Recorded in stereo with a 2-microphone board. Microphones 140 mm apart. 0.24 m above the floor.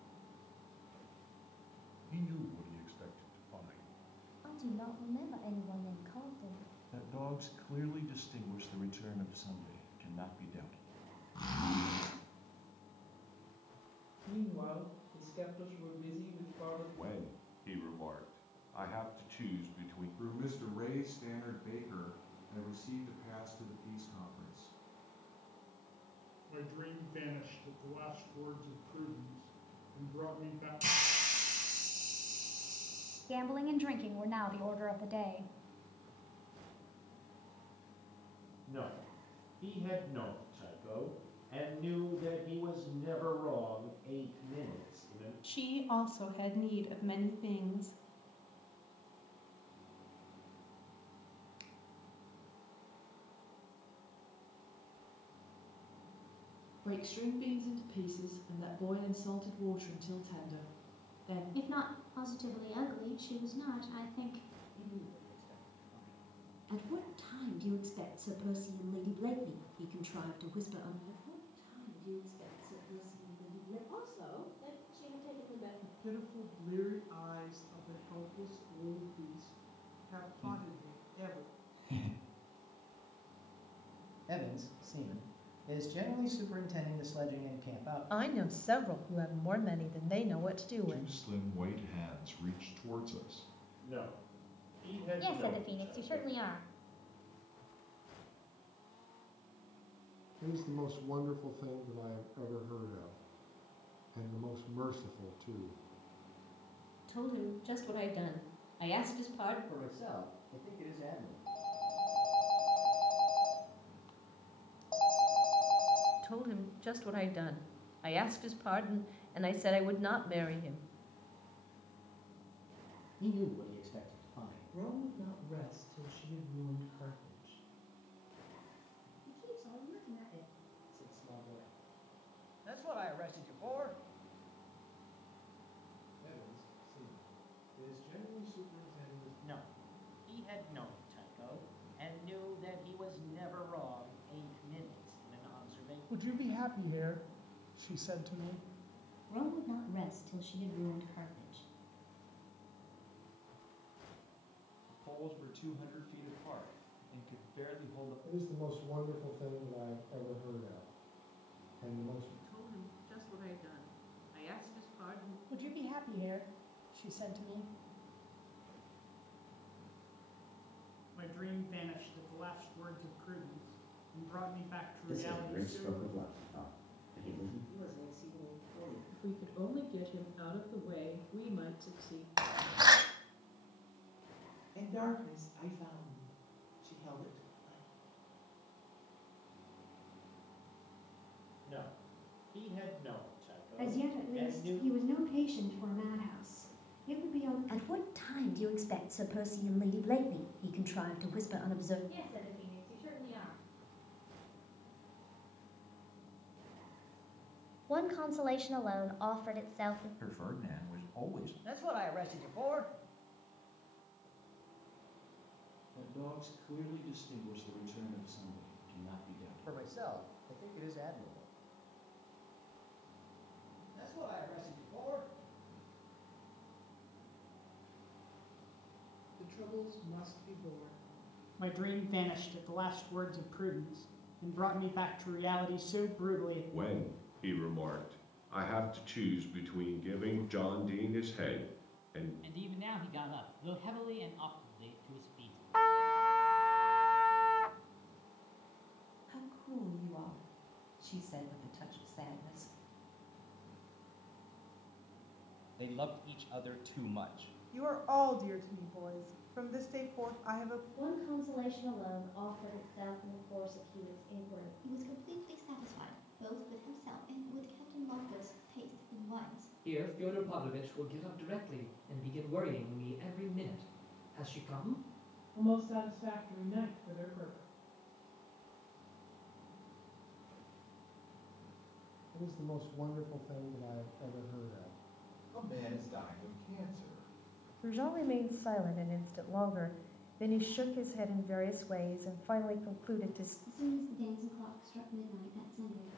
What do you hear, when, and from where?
2.1 s a man speaking: 15° right (ahead or behind), 1.7 m
4.4 s a woman speaking: 25° left (ahead or behind), 1.6 m
6.9 s a man speaking: 15° left (ahead or behind), 1.5 m
11.3 s a zipper: 30° left (ahead or behind), 2.5 m
14.3 s a woman speaking: 15° left (ahead or behind), 7.5 m
16.9 s a man speaking: 15° left (ahead or behind), 1.5 m
20.2 s a man speaking: 25° left (ahead or behind), 3 m
26.5 s a man speaking: 65° right (ahead or behind), 3 m
30.8 s a hiss: 60° right (ahead or behind), 2.5 m
33.3 s a woman speaking: 10° right (ahead or behind), 1.3 m
38.7 s a man speaking: 10° right (ahead or behind), 2.5 m
45.4 s a woman speaking: 40° left (ahead or behind), 1.5 m
51.6 s a finger snap: 35° right (ahead or behind), 1.0 m
56.9 s a woman speaking: 35° left (ahead or behind), 2.5 m
61.5 s a woman speaking: 30° left (ahead or behind), 2.5 m
64.8 s a man speaking: 20° right (ahead or behind), 5 m
66.7 s a woman speaking: 35° right (ahead or behind), 2 m
71.0 s a woman speaking: 35° right (ahead or behind), 2.5 m
73.9 s a woman speaking: 25° left (ahead or behind), 7.5 m
75.8 s a woman speaking: 30° right (ahead or behind), 2.5 m
80.4 s laughter: 40° right (ahead or behind), 1.7 m
84.3 s a man speaking: 25° right (ahead or behind), 1.9 m
88.1 s a woman speaking: 10° left (ahead or behind), 1.0 m
90.9 s a man speaking: 5° right (ahead or behind), 2.5 m
93.8 s a man speaking: 10° right (ahead or behind), 7 m
95.2 s a woman speaking: 30° left (ahead or behind), 1.1 m
100.4 s a man speaking: 30° right (ahead or behind), 1.7 m
107.1 s a woman speaking: 40° left (ahead or behind), 2 m
109.7 s a man speaking: 50° left (ahead or behind), 2 m
111.5 s a phone ringing: 35° left (ahead or behind), 1.3 m
116.2 s a woman speaking: 10° right (ahead or behind), 1.0 m
123.2 s a man speaking: 25° left (ahead or behind), 1.9 m
124.7 s a woman speaking: 20° left (ahead or behind), 4 m
129.3 s a man speaking: 20° left (ahead or behind), 4.5 m
132.7 s a man speaking: 10° right (ahead or behind), 1.5 m
136.2 s a man speaking: 30° left (ahead or behind), 5 m
139.4 s a man speaking: 10° right (ahead or behind), 1.9 m
146.1 s a man speaking: 30° right (ahead or behind), 1.0 m
149.3 s a woman speaking: 50° left (ahead or behind), 2 m
154.9 s a man speaking: 40° left (ahead or behind), 2 m
158.2 s a man speaking: 30° right (ahead or behind), 5 m
162.4 s a woman speaking: 10° right (ahead or behind), 3 m
165.5 s a man speaking: 35° right (ahead or behind), 1.6 m
171.2 s a man speaking: 15° left (ahead or behind), 3 m
175.1 s a man speaking: 10° left (ahead or behind), 6.5 m
177.7 s a man speaking: 45° left (ahead or behind), 4.5 m
179.1 s a woman speaking: 30° left (ahead or behind), 2.5 m
182.4 s a door slam: 30° right (ahead or behind), 0.9 m
184.8 s a woman speaking: 25° left (ahead or behind), 7 m
191.6 s a man speaking: 5° right (ahead or behind), 6.5 m
193.8 s a woman speaking: 10° left (ahead or behind), 2.5 m
197.7 s a woman speaking: 15° left (ahead or behind), 1.6 m
202.1 s a woman speaking: 25° left (ahead or behind), 5 m
207.9 s a woman speaking: 5° right (ahead or behind), 1.0 m
210.2 s a man speaking: 20° left (ahead or behind), 1.7 m
211.7 s a man speaking: 10° right (ahead or behind), 1.4 m
215.9 s a man speaking: 15° left (ahead or behind), 6 m
219.7 s a man speaking: 25° right (ahead or behind), 1.4 m
223.9 s a man speaking: 30° right (ahead or behind), 5.5 m
229.4 s a woman speaking: 70° left (ahead or behind), 3.5 m
231.6 s a man speaking: 30° left (ahead or behind), 1.8 m
236.7 s a man speaking: centre (ahead or behind), 3 m
242.4 s a man speaking: 50° right (ahead or behind), 1.5 m
245.7 s a trumpet: centre (ahead or behind), 0.5 m
249.3 s a woman speaking: 25° left (ahead or behind), 1.5 m
255.8 s a man speaking: 35° right (ahead or behind), 1.1 m
257.7 s a woman speaking: 20° right (ahead or behind), 1.1 m
261.0 s a woman speaking: 30° left (ahead or behind), 5 m
264.8 s a woman speaking: 50° right (ahead or behind), 2 m
269.9 s a man speaking: 10° left (ahead or behind), 6 m
275.6 s a woman speaking: 25° right (ahead or behind), 4 m
282.3 s a man speaking: 30° left (ahead or behind), 1.2 m
285.5 s a man speaking: 25° left (ahead or behind), 7 m
287.8 s a woman speaking: 15° left (ahead or behind), 1.1 m
293.7 s a woman speaking: 5° right (ahead or behind), 4 m